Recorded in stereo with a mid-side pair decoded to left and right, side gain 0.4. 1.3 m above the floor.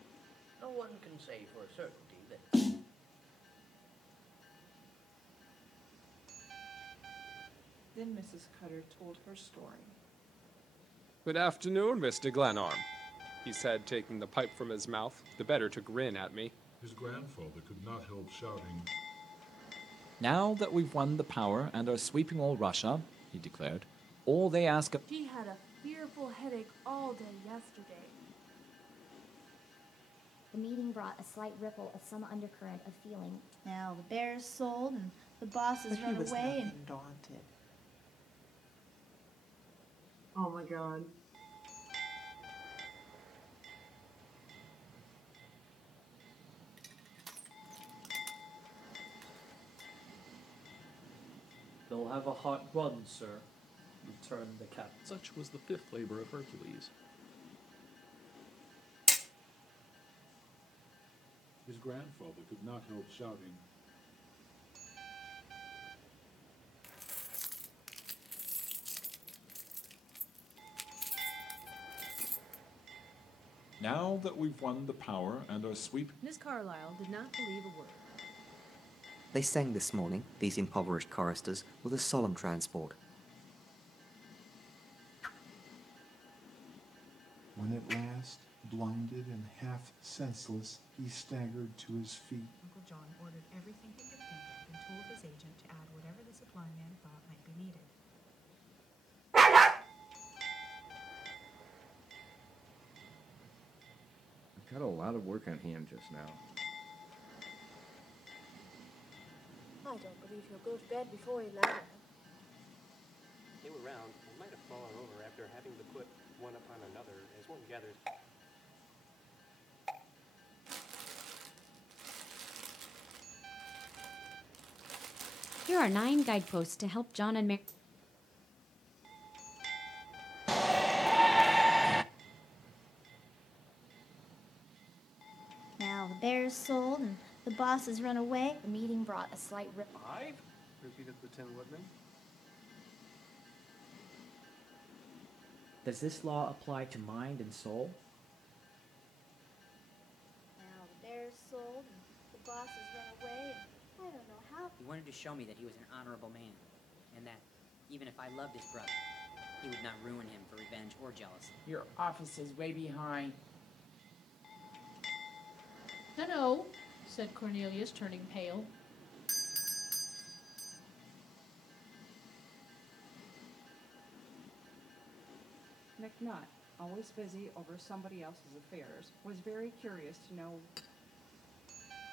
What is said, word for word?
No one can say for a certainty that... Then Missus Cutter told her story. Good afternoon, Mister Glenarm, he said, taking the pipe from his mouth, the better to grin at me. His grandfather could not help shouting. Now that we've won the power and are sweeping all Russia, he declared, all they ask of... She had a fearful headache all day yesterday. The meeting brought a slight ripple of some undercurrent of feeling. Now the bear's sold and the bosses run away and... daunted. Oh my god. They'll have a hot run, sir, returned the captain. Such was the fifth labor of Hercules. His grandfather could not help shouting. Now that we've won the power and are sweeping... Miss Carlyle did not believe a word. They sang this morning, these impoverished choristers, with a solemn transport. When at last, blinded and half senseless, he staggered to his feet. Uncle John ordered everything he could think of and told his agent to add whatever the supply man thought might be needed. I've got a lot of work on hand just now. I don't believe he'll go to bed before eleven. They were round and might have fallen over after having to put one upon another as one gathers. Here are nine guideposts to help John and Mary. Now the bear's sold and the bosses run away. The meeting brought a slight rip. Five? Repeated the Tin Woodman. Does this law apply to mind and soul? Now the bear's sold and the bosses run away. And I don't know how. He wanted to show me that he was an honorable man, and that even if I loved his brother, he would not ruin him for revenge or jealousy. Your office is way behind. Hello, said Cornelius, turning pale. McNutt, always busy over somebody else's affairs, was very curious to know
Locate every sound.
0.6 s a man speaking: 60° right, 3 m
2.5 s a snare drum: 20° left, 1.9 m
7.9 s a woman speaking: 65° right, 3 m
11.3 s a man speaking: 30° right, 0.6 m
16.8 s a man speaking: 10° left, 5 m
20.2 s a man speaking: 35° right, 0.7 m
25.1 s a woman speaking: 60° right, 1.7 m
30.5 s a woman speaking: 60° left, 1.3 m
33.6 s a woman speaking: 40° right, 2 m
35.9 s a woman speaking: 35° left, 2.0 m
40.4 s a woman speaking: 35° right, 1.4 m
46.8 s crushing: 35° right, 1.8 m
51.9 s a man speaking: 45° right, 1.7 m
55.0 s a man speaking: 35° left, 0.6 m
59.1 s hammering: 25° left, 2 m
61.7 s a man speaking: 15° right, 3 m
66.8 s keys jangling: straight ahead, 1.0 m
73.8 s a man speaking: 65° left, 1.5 m
76.2 s a woman speaking: 55° right, 1.2 m
79.3 s a man speaking: 5° right, 1.1 m
85.2 s a whoosh: 40° left, 3 m
87.5 s a man speaking: 30° right, 2.5 m
92.6 s a woman speaking: 15° left, 5 m
99.3 s a dog barking: 40° right, 2 m
104.6 s a man speaking: 30° right, 1.0 m
109.8 s a woman speaking: 20° left, 4.5 m
111.6 s a clap: 20° right, 3.5 m
113.6 s a man speaking: 15° left, 4.5 m
118.1 s a pop: 10° right, 2 m
120.7 s crumpling: 60° right, 1.7 m
125.7 s a woman speaking: 20° left, 0.6 m
127.7 s a dropped coin: 45° right, 2.0 m
130.5 s a shout: straight ahead, 0.8 m
135.8 s a woman speaking: 45° left, 1.2 m
138.6 s a woman speaking: 5° right, 1.8 m
139.9 s a man speaking: 20° left, 4 m
145.8 s a man speaking: 45° right, 1.1 m
150.6 s a woman speaking: 35° left, 3.5 m
154.8 s a man speaking: 45° left, 1.6 m
161.7 s a woman speaking: 55° left, 1.7 m
166.2 s a woman speaking: 65° left, 1.7 m
169.3 s a doorbell: 10° right, 1.2 m
176.0 s a woman speaking: 25° right, 2.5 m
180.8 s a clink: 65° left, 2.0 m